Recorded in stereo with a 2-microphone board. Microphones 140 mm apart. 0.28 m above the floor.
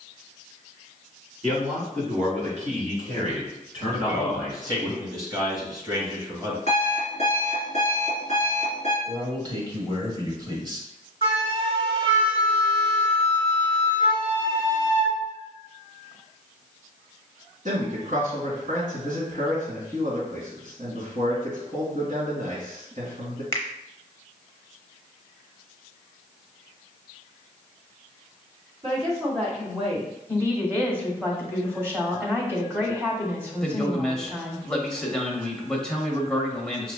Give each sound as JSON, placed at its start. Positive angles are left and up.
{"t": 1.4, "sound": "a man speaking", "side_deg": -45, "distance_m": 2.5}
{"t": 3.9, "sound": "a man speaking", "side_deg": -25, "distance_m": 2.0}
{"t": 6.7, "sound": "an alarm clock", "side_deg": -55, "distance_m": 2.0}
{"t": 9.1, "sound": "a man speaking", "side_deg": -30, "distance_m": 1.4}
{"t": 11.2, "sound": "a flute", "side_deg": -35, "distance_m": 1.3}
{"t": 17.6, "sound": "a man speaking", "side_deg": -65, "distance_m": 2.5}
{"t": 23.5, "sound": "a finger snap", "side_deg": 20, "distance_m": 0.8}
{"t": 28.8, "sound": "a woman speaking", "side_deg": -45, "distance_m": 1.4}
{"t": 30.3, "sound": "a woman speaking", "side_deg": -20, "distance_m": 1.5}
{"t": 33.6, "sound": "a man speaking", "side_deg": 5, "distance_m": 0.9}